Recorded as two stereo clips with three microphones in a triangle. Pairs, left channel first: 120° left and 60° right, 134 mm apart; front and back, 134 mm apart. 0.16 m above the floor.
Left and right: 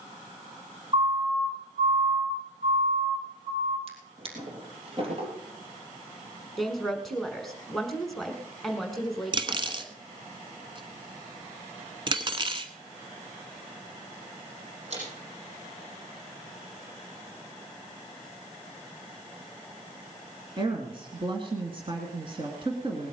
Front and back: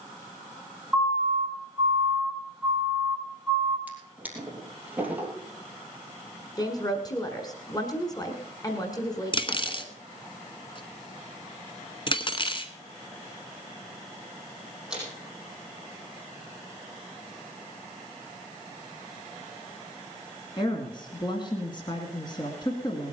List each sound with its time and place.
0.9 s a siren: 100° right, 6.5 m; by 3.8 s 90° right, 7 m
3.9 s a drawer: 100° right, 3 m
6.6 s a woman speaking: 35° left, 1.4 m
9.3 s cutlery clinking: 25° right, 1.0 m
14.9 s a man speaking: 95° right, 6.5 m
20.6 s a woman speaking: 35° right, 2 m